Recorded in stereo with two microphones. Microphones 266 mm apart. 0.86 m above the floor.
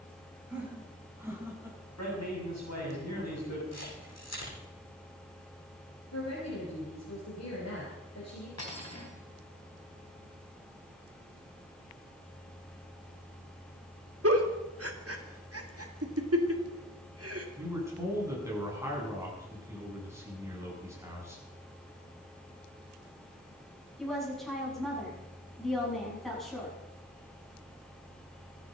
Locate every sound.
0.5 s laughter: 5° right (ahead or behind), 9 m; by 1.8 s 10° right (ahead or behind), 8 m
2.0 s a man speaking: 75° left (ahead or behind), 7 m
3.7 s a camera shutter: 70° left (ahead or behind), 7.5 m
6.1 s a woman speaking: 70° left (ahead or behind), 4.5 m
8.6 s cutlery clinking: 75° left (ahead or behind), 3.5 m
14.2 s a giggle: 60° right (ahead or behind), 2 m
17.6 s a man speaking: 10° right (ahead or behind), 7.5 m
24.0 s a woman speaking: centre (ahead or behind), 9 m